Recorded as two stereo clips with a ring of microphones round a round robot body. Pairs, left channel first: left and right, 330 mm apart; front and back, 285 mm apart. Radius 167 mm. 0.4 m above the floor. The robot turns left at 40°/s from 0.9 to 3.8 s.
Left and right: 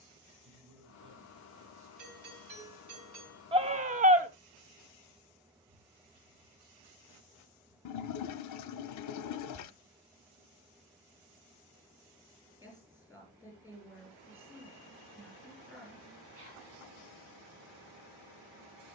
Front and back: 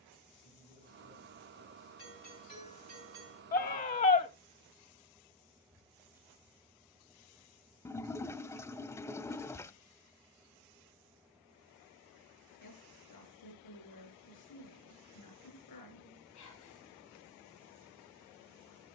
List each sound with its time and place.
0.4 s a man speaking: 55° right, 4 m; by 1.9 s 95° right, 4 m
2.0 s a doorbell: 55° right, 7 m; by 3.4 s 110° right, 7 m
3.5 s a scream: 25° right, 1.0 m; by 4.3 s 40° right, 1.0 m
5.7 s footsteps: 120° right, 1.3 m; by 7.8 s 105° right, 4.5 m
7.8 s a splash: 80° left, 0.7 m
12.6 s a woman speaking: 5° right, 6.5 m
16.3 s whispering: 40° right, 8.5 m